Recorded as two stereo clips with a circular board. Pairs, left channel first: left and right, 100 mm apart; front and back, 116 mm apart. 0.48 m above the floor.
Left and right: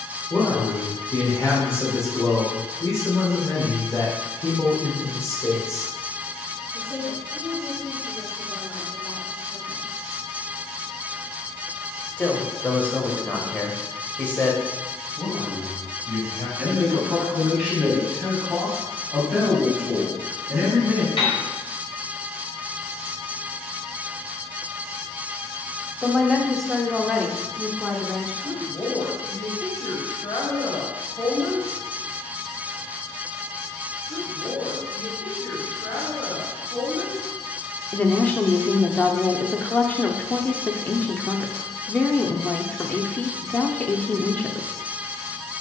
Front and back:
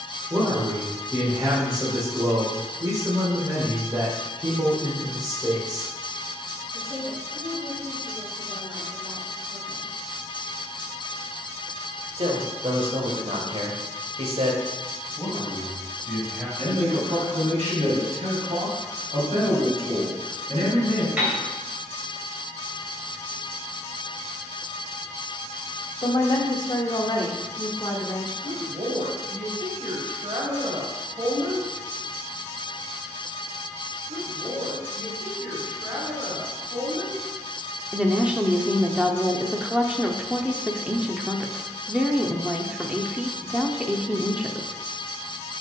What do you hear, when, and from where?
0.3 s a man speaking: 140° left, 1.9 m
6.7 s a woman speaking: 135° left, 3 m
12.2 s a man speaking: 160° left, 1.6 m
15.2 s a man speaking: 100° left, 2.5 m
16.6 s a man speaking: 170° right, 3.5 m
21.2 s a piano: 105° left, 3 m
26.0 s a woman speaking: 5° left, 1.1 m
28.4 s a woman speaking: 140° left, 2.5 m
34.1 s a woman speaking: 110° left, 3.5 m
37.9 s a woman speaking: 120° left, 0.7 m